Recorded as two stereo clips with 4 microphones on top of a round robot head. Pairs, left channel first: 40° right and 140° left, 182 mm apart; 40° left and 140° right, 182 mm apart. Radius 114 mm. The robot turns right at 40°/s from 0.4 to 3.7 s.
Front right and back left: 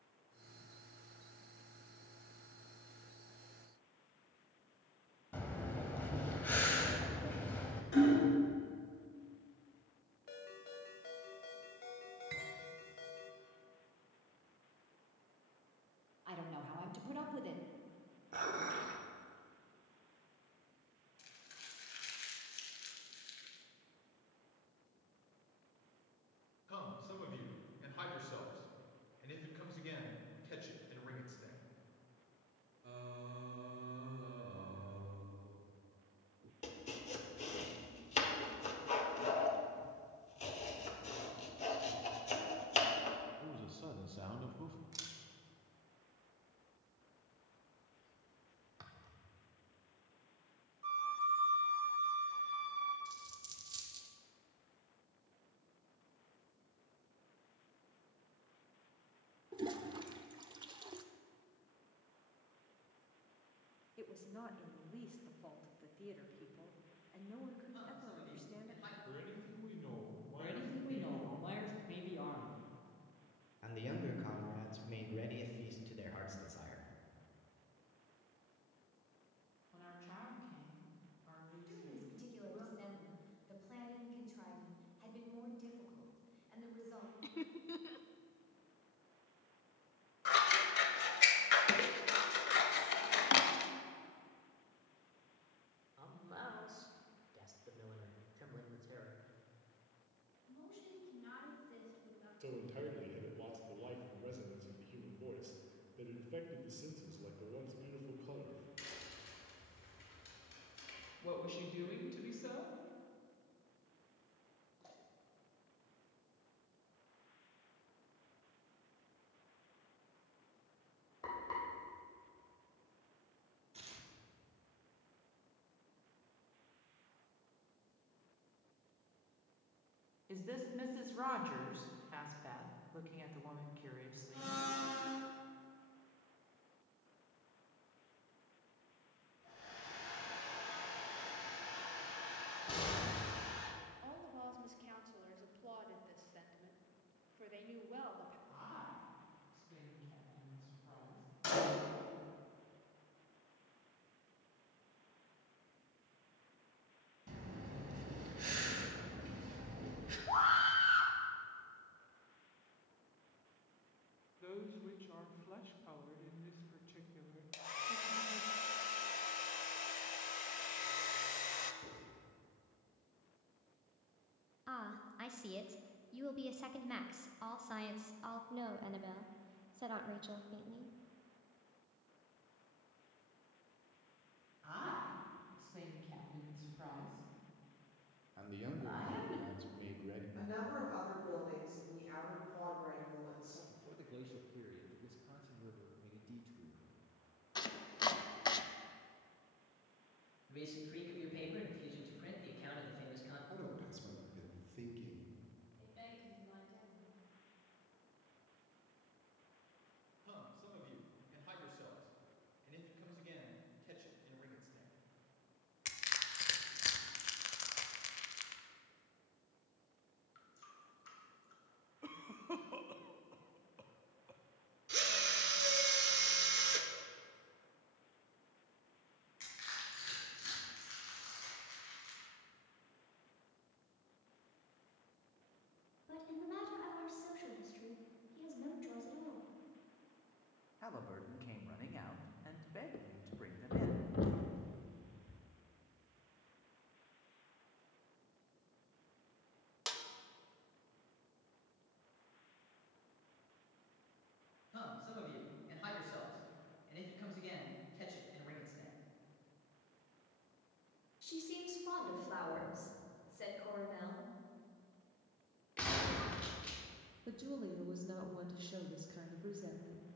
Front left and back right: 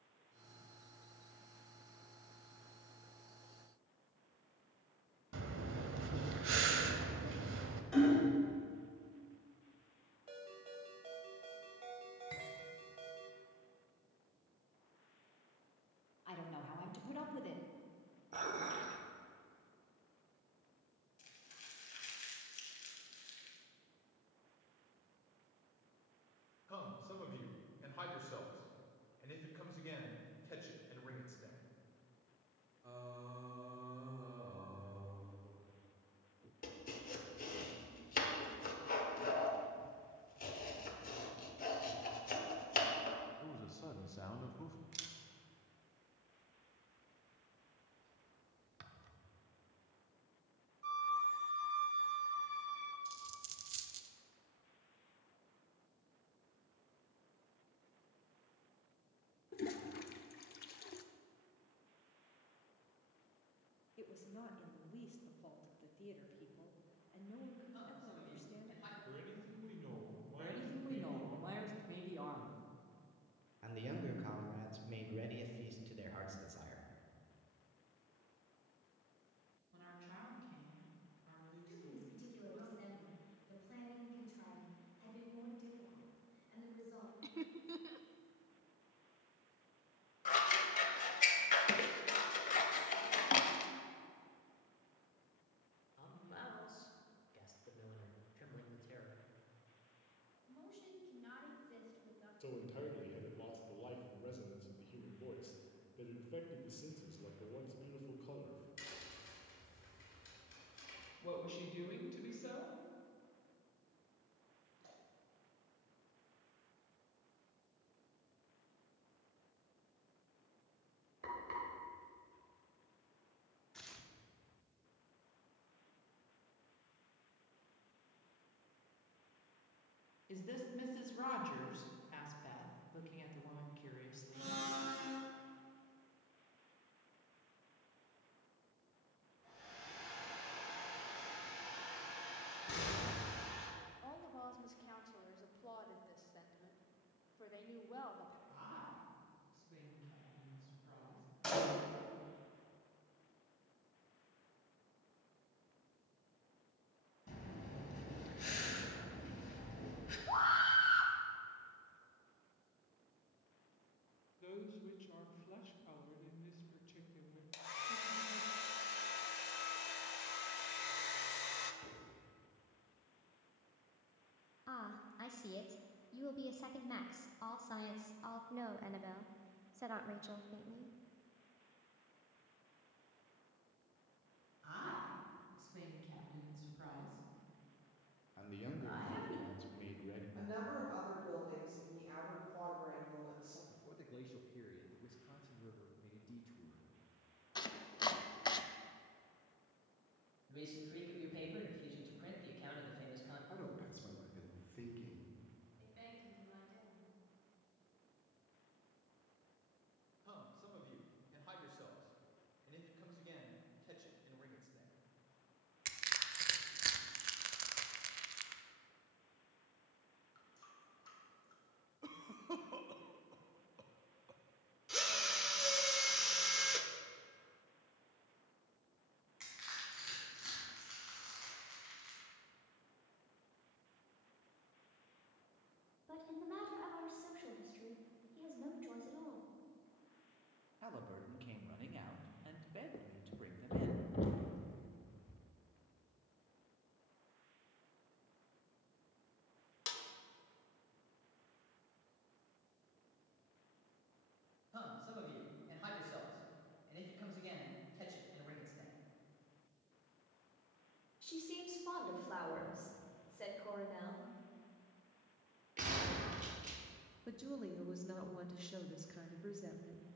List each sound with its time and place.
5.3 s breathing: 125° right, 0.8 m
7.9 s hammering: 45° right, 2.5 m
10.3 s a ringtone: 80° right, 1.1 m
12.3 s cutlery clinking: 110° left, 2 m
16.2 s a woman speaking: 90° left, 1.3 m
18.3 s dishes clattering: 175° left, 0.9 m
21.2 s crumpling: 10° right, 1.3 m
26.7 s a man speaking: 35° right, 1.9 m
32.8 s singing: 150° left, 0.5 m
36.6 s chopping: 5° left, 1.2 m
43.4 s a man speaking: 100° left, 0.9 m
44.9 s a camera shutter: 150° right, 0.9 m
50.8 s a flute: 165° right, 1.7 m
53.0 s a dropped coin: 150° right, 0.6 m
59.5 s a toilet flushing: 75° left, 0.5 m
64.0 s a woman speaking: 40° left, 1.0 m
67.7 s a man speaking: 10° right, 4.5 m
69.0 s a man speaking: 95° right, 2.5 m
70.4 s a man speaking: 75° right, 1.4 m
73.6 s a man speaking: 90° right, 1.4 m
79.7 s a woman speaking: 115° right, 3 m
81.7 s a woman speaking: 45° left, 2 m
87.2 s laughter: 95° right, 0.7 m
90.2 s scissors: 10° right, 0.6 m
96.0 s a man speaking: 70° left, 1.8 m
100.5 s a woman speaking: 50° right, 3 m
102.4 s a man speaking: 95° left, 1.5 m
108.8 s a crack: 5° right, 3.5 m
111.2 s a woman speaking: 5° right, 2 m
114.8 s a pop: 130° right, 4.5 m
121.2 s frying: 110° right, 3 m
123.7 s tearing paper: 125° left, 1.2 m
130.3 s a woman speaking: 60° left, 1.5 m
134.3 s a blender: 90° right, 3 m
139.4 s a hair dryer: 50° right, 3.5 m
142.7 s an explosion: 20° left, 1.2 m
144.0 s a woman speaking: 105° left, 1.1 m
148.5 s a woman speaking: 100° right, 4 m
151.4 s a door slam: 45° right, 2 m
157.3 s breathing: 90° left, 1.2 m
160.3 s a scream: 10° right, 0.9 m
164.4 s a woman speaking: 35° left, 1.1 m
167.5 s a hair dryer: 10° left, 0.5 m
171.8 s writing: 80° right, 3.5 m
174.7 s a woman speaking: 55° left, 0.7 m
178.5 s a woman speaking: 165° left, 0.7 m
184.6 s a woman speaking: 140° right, 3 m
188.4 s a man speaking: 85° left, 1.3 m
190.3 s a woman speaking: 80° right, 2 m
193.7 s a man speaking: 95° left, 0.9 m
197.6 s chopping: straight ahead, 0.6 m
200.5 s a man speaking: 70° right, 3.5 m
203.5 s a man speaking: 115° left, 1.7 m
205.8 s a woman speaking: 105° right, 3 m
210.2 s a man speaking: 160° left, 1.8 m
215.8 s crushing: 95° right, 0.5 m
220.3 s a running tap: 25° right, 2 m
222.0 s a cough: 165° right, 0.8 m
224.9 s a drill: 135° left, 0.8 m
229.4 s crushing: 55° right, 3.5 m
236.1 s a woman speaking: 60° right, 1.8 m
240.8 s a man speaking: 105° right, 1.0 m
242.9 s a thud: 10° right, 0.7 m
249.9 s a snare drum: 50° left, 0.8 m
254.7 s a man speaking: 70° right, 3.5 m
261.2 s a woman speaking: 40° right, 2.5 m
265.8 s a gunshot: 120° right, 1.8 m
267.3 s a woman speaking: 140° left, 0.9 m